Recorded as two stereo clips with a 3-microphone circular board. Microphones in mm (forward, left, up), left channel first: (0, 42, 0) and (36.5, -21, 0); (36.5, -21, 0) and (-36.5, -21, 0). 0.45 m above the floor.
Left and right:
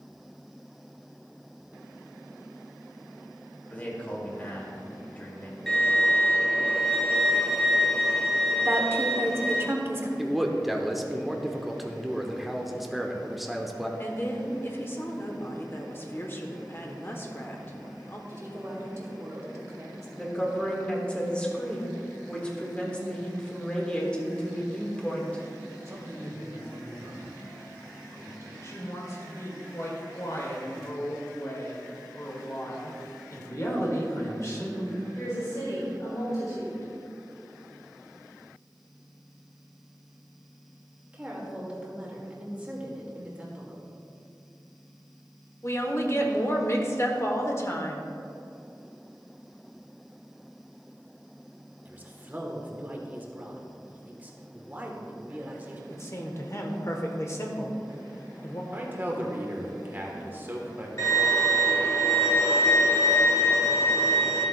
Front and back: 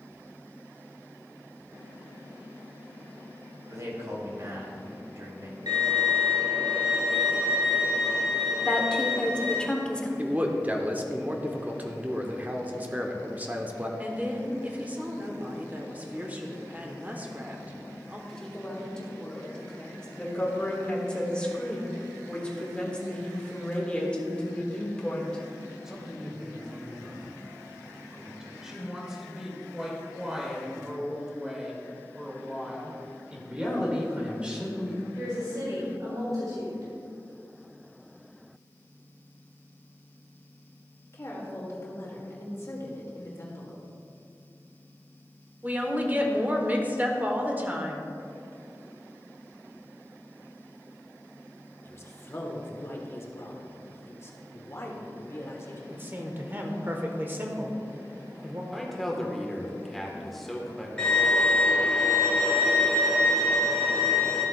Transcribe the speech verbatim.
They had called me mad during the About two-thirds of the trunk is complete. It would, doubtless, be more difficult to endure than Howell's experiment over Silas Black. And then, if he saw nobody that was fiercer than Patty Muskrat, how did he go out into the world to cleanse? The covering acts as a screen, which prevents the heat from radiating to the viewpoint. She wants to be quite quiet in her own way for a while. In reality, I am simply... There's a city, a multitude. Kara folded the letter and inserted it in its envelope. We only get more mixed up all the time. There's a flow of new ideas brought in. Things widening realization. It seemed to him perfectly simple. And what I tell the reader, the cat is so clever.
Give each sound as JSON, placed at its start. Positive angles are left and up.
{"t": 3.7, "sound": "a man speaking", "azimuth_deg": 180, "distance_m": 1.8}
{"t": 5.7, "sound": "a violin", "azimuth_deg": -155, "distance_m": 1.7}
{"t": 8.6, "sound": "a woman speaking", "azimuth_deg": -70, "distance_m": 0.9}
{"t": 10.2, "sound": "a man speaking", "azimuth_deg": -145, "distance_m": 0.8}
{"t": 14.0, "sound": "a woman speaking", "azimuth_deg": 135, "distance_m": 1.0}
{"t": 18.3, "sound": "a woman speaking", "azimuth_deg": -75, "distance_m": 1.7}
{"t": 20.2, "sound": "a woman speaking", "azimuth_deg": 60, "distance_m": 1.4}
{"t": 25.9, "sound": "a man speaking", "azimuth_deg": -100, "distance_m": 1.9}
{"t": 28.6, "sound": "a woman speaking", "azimuth_deg": 100, "distance_m": 1.7}
{"t": 33.3, "sound": "a man speaking", "azimuth_deg": 110, "distance_m": 1.6}
{"t": 35.1, "sound": "a woman speaking", "azimuth_deg": 155, "distance_m": 3.0}
{"t": 41.1, "sound": "a woman speaking", "azimuth_deg": 0, "distance_m": 1.6}
{"t": 45.6, "sound": "a woman speaking", "azimuth_deg": 130, "distance_m": 1.0}
{"t": 51.9, "sound": "a man speaking", "azimuth_deg": -15, "distance_m": 1.1}
{"t": 55.9, "sound": "a man speaking", "azimuth_deg": 135, "distance_m": 1.1}
{"t": 58.7, "sound": "a man speaking", "azimuth_deg": -90, "distance_m": 1.2}
{"t": 61.0, "sound": "a violin", "azimuth_deg": 75, "distance_m": 2.0}